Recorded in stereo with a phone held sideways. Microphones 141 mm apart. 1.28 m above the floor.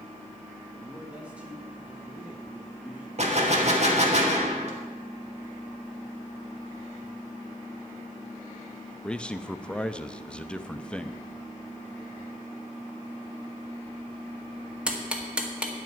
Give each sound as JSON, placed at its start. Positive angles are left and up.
{"t": 0.8, "sound": "a man speaking", "side_deg": -10, "distance_m": 1.7}
{"t": 3.2, "sound": "a gunshot", "side_deg": -55, "distance_m": 1.9}
{"t": 9.0, "sound": "a man speaking", "side_deg": 10, "distance_m": 0.6}
{"t": 14.9, "sound": "ticking", "side_deg": -10, "distance_m": 1.7}